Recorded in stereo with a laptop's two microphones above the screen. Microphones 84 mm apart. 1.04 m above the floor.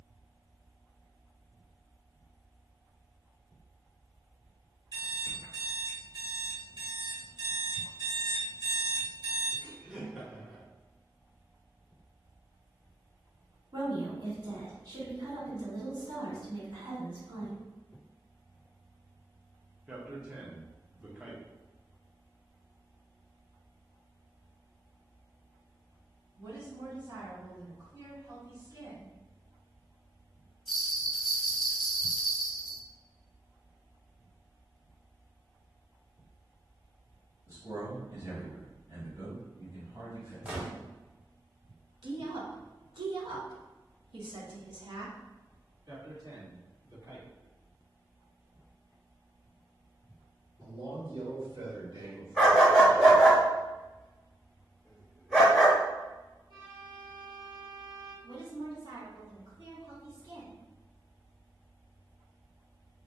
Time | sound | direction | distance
4.9 | an alarm clock | 60° right (ahead or behind) | 1.6 m
9.6 | laughter | 5° right (ahead or behind) | 1.0 m
13.7 | a woman speaking | 65° right (ahead or behind) | 2.0 m
19.9 | a man speaking | 15° right (ahead or behind) | 0.7 m
26.4 | a woman speaking | 40° right (ahead or behind) | 1.6 m
30.7 | a bell | centre (ahead or behind) | 0.5 m
37.5 | a man speaking | 40° right (ahead or behind) | 1.5 m
40.5 | a gunshot | 20° right (ahead or behind) | 0.9 m
42.0 | a woman speaking | 70° right (ahead or behind) | 0.7 m
45.9 | a man speaking | 60° right (ahead or behind) | 1.8 m
50.6 | a man speaking | 70° right (ahead or behind) | 1.9 m
52.4 | a dog barking | centre (ahead or behind) | 0.9 m
56.5 | a violin | 70° right (ahead or behind) | 1.7 m
58.2 | a woman speaking | 60° right (ahead or behind) | 1.4 m